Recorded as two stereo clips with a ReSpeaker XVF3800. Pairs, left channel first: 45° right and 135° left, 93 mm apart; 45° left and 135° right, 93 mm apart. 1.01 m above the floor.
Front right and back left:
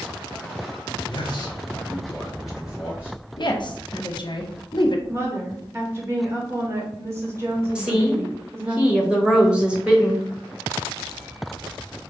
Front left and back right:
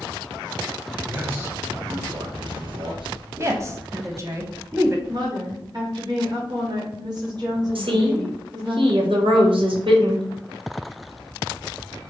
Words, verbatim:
Yes, I do fly because you fought. Yes, okay, Jay, leave it. Mother, after being up all night with Missus Jones and her See? baby, is nothing. He of the rose is bitten.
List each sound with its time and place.
1.1 s a man speaking: 55° right, 0.7 m; by 3.2 s 150° right, 1.2 m
3.4 s a woman speaking: 75° right, 0.6 m
5.1 s a woman speaking: 165° right, 1.3 m
7.8 s a woman speaking: 145° right, 0.9 m